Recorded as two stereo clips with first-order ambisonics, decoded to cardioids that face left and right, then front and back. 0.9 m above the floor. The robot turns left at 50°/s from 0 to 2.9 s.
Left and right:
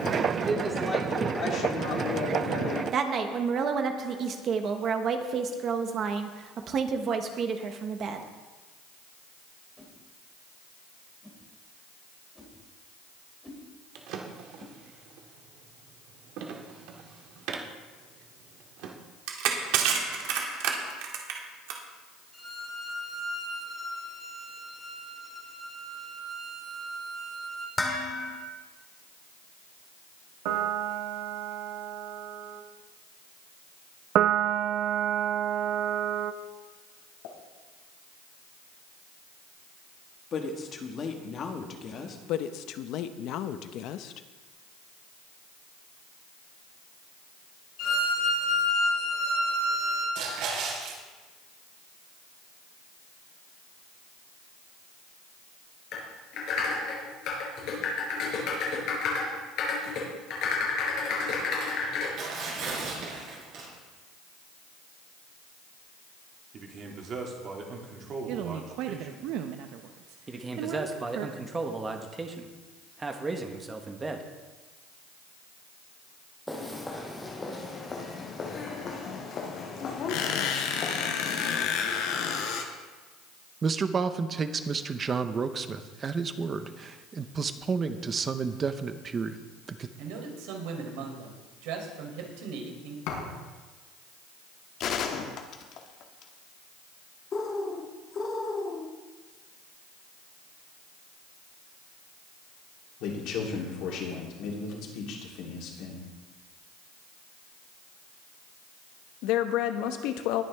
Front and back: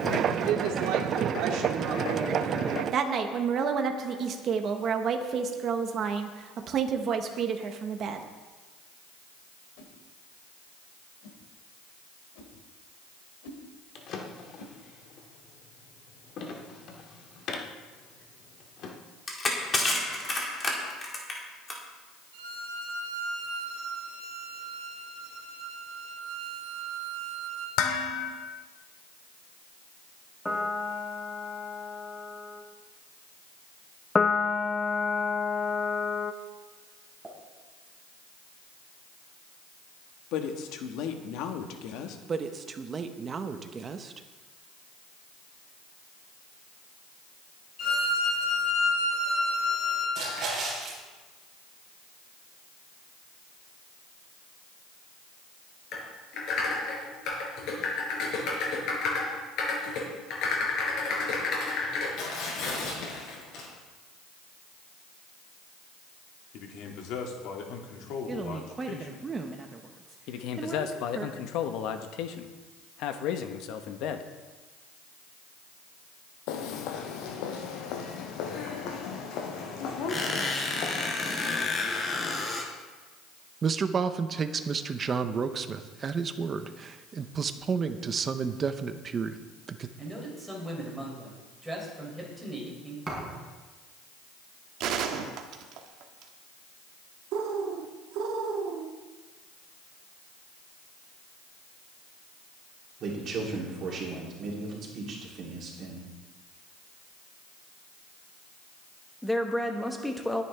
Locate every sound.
0.4 s a woman speaking: 155° right, 1.8 m; by 2.8 s 85° left, 1.8 m
2.9 s a woman speaking: 135° right, 1.1 m
9.8 s a whoosh: straight ahead, 2 m
13.9 s a drawer: 55° right, 1.5 m
19.3 s crushing: 75° right, 2 m
22.3 s a violin: 175° left, 3 m
27.8 s dishes clattering: 5° left, 2 m
30.4 s a piano: 85° right, 1.3 m
34.1 s a piano: 70° right, 0.7 m
37.2 s a pop: 100° left, 2.5 m
40.3 s a woman speaking: 30° left, 1.4 m
42.3 s a woman speaking: 115° left, 0.8 m
47.8 s a violin: 55° left, 6 m
50.1 s a splash: 120° right, 6 m
55.9 s typing on a keyboard: 45° left, 5 m
62.2 s tearing paper: 40° right, 5.5 m
66.5 s a man speaking: 35° right, 2 m
68.3 s a woman speaking: 110° right, 0.7 m
70.3 s a man speaking: 20° right, 1.1 m
76.5 s footsteps: straight ahead, 1.9 m; by 81.1 s 40° left, 3.5 m
80.1 s a squeak: 70° left, 2 m
83.6 s a man speaking: 135° right, 0.6 m
90.0 s a man speaking: 95° right, 3.5 m
93.1 s a thud: 100° left, 4 m
94.8 s a gunshot: 140° left, 1.2 m
97.3 s a bird: 155° left, 1.7 m
103.0 s a man speaking: 125° left, 3 m
109.2 s a woman speaking: 85° left, 1.1 m